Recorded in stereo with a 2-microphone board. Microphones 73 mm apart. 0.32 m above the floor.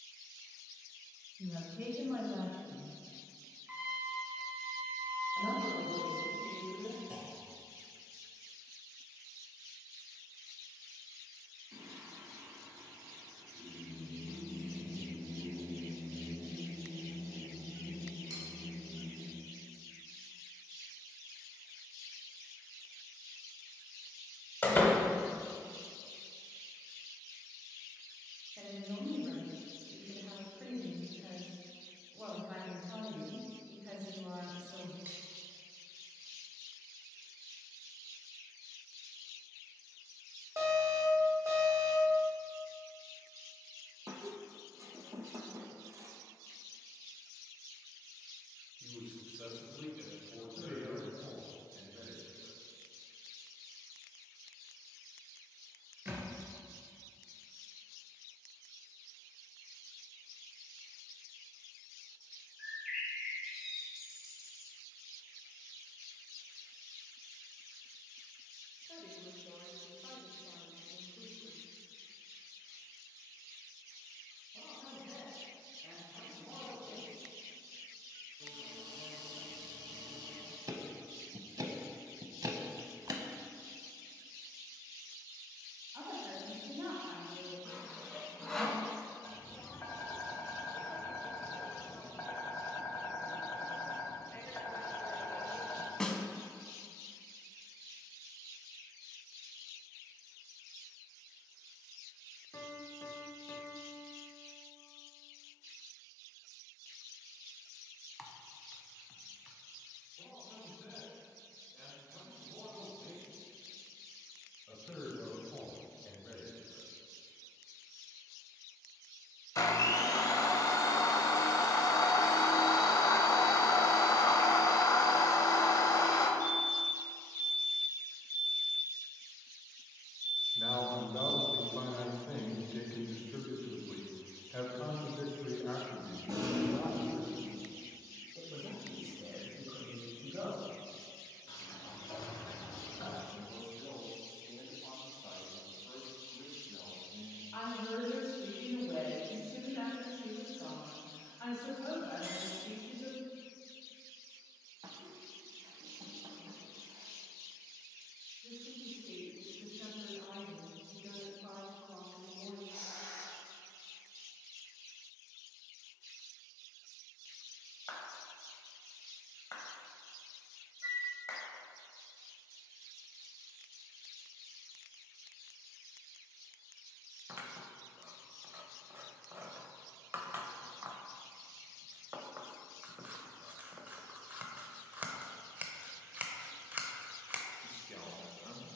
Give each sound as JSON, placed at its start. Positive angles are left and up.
{"t": 1.4, "sound": "a woman speaking", "side_deg": -35, "distance_m": 1.1}
{"t": 3.7, "sound": "a trumpet", "side_deg": -25, "distance_m": 1.0}
{"t": 5.4, "sound": "a woman speaking", "side_deg": 40, "distance_m": 1.8}
{"t": 7.1, "sound": "a clunk", "side_deg": -15, "distance_m": 0.9}
{"t": 11.7, "sound": "singing", "side_deg": -45, "distance_m": 1.8}
{"t": 18.3, "sound": "cutlery clinking", "side_deg": -55, "distance_m": 1.5}
{"t": 24.6, "sound": "a door slam", "side_deg": 25, "distance_m": 1.0}
{"t": 28.6, "sound": "a woman speaking", "side_deg": -15, "distance_m": 1.3}
{"t": 35.0, "sound": "cutlery clinking", "side_deg": -30, "distance_m": 1.3}
{"t": 40.6, "sound": "an alarm", "side_deg": -40, "distance_m": 1.4}
{"t": 44.1, "sound": "a squeak", "side_deg": -50, "distance_m": 0.7}
{"t": 48.8, "sound": "a man speaking", "side_deg": -15, "distance_m": 1.5}
{"t": 50.4, "sound": "a man speaking", "side_deg": -50, "distance_m": 1.2}
{"t": 56.0, "sound": "a thud", "side_deg": -40, "distance_m": 1.6}
{"t": 62.6, "sound": "a bird", "side_deg": -5, "distance_m": 1.3}
{"t": 68.8, "sound": "a woman speaking", "side_deg": 15, "distance_m": 1.2}
{"t": 74.5, "sound": "a man speaking", "side_deg": 0, "distance_m": 2.0}
{"t": 78.4, "sound": "a cupboard door", "side_deg": -80, "distance_m": 1.1}
{"t": 80.7, "sound": "ticking", "side_deg": -60, "distance_m": 0.6}
{"t": 85.9, "sound": "a woman speaking", "side_deg": -45, "distance_m": 1.9}
{"t": 87.7, "sound": "sawing", "side_deg": 5, "distance_m": 1.0}
{"t": 89.2, "sound": "tapping", "side_deg": 30, "distance_m": 0.7}
{"t": 96.0, "sound": "a snare drum", "side_deg": 10, "distance_m": 0.6}
{"t": 102.5, "sound": "a piano", "side_deg": 35, "distance_m": 0.5}
{"t": 108.2, "sound": "typing on a keyboard", "side_deg": 0, "distance_m": 0.6}
{"t": 110.2, "sound": "a man speaking", "side_deg": -5, "distance_m": 1.5}
{"t": 114.7, "sound": "a man speaking", "side_deg": 15, "distance_m": 1.4}
{"t": 119.5, "sound": "a blender", "side_deg": 55, "distance_m": 0.5}
{"t": 126.4, "sound": "a fire alarm", "side_deg": 15, "distance_m": 1.9}
{"t": 130.6, "sound": "a man speaking", "side_deg": 15, "distance_m": 0.9}
{"t": 136.3, "sound": "a rattle", "side_deg": -60, "distance_m": 1.5}
{"t": 138.3, "sound": "a man speaking", "side_deg": -45, "distance_m": 1.7}
{"t": 141.5, "sound": "a sliding door", "side_deg": 75, "distance_m": 1.2}
{"t": 143.3, "sound": "a man speaking", "side_deg": 45, "distance_m": 1.3}
{"t": 147.5, "sound": "a woman speaking", "side_deg": 40, "distance_m": 2.0}
{"t": 152.2, "sound": "cutlery clinking", "side_deg": -25, "distance_m": 1.5}
{"t": 154.8, "sound": "a squeak", "side_deg": -65, "distance_m": 0.6}
{"t": 158.4, "sound": "a woman speaking", "side_deg": -30, "distance_m": 1.7}
{"t": 162.7, "sound": "tearing paper", "side_deg": 30, "distance_m": 2.0}
{"t": 167.9, "sound": "a clap", "side_deg": 40, "distance_m": 1.1}
{"t": 170.8, "sound": "a flute", "side_deg": -45, "distance_m": 1.3}
{"t": 177.3, "sound": "scissors", "side_deg": -35, "distance_m": 0.6}
{"t": 182.8, "sound": "scissors", "side_deg": -25, "distance_m": 0.6}
{"t": 187.6, "sound": "a man speaking", "side_deg": 30, "distance_m": 0.9}